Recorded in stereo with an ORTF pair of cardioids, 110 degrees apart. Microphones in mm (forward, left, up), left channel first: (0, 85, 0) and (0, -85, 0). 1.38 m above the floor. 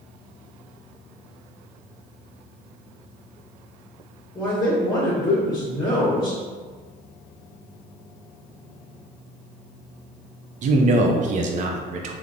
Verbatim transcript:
Why, they wanted goodness knows. You know he has not retorted.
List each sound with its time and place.
4.3 s a man speaking: 30° left, 0.9 m
10.6 s a man speaking: 50° right, 0.5 m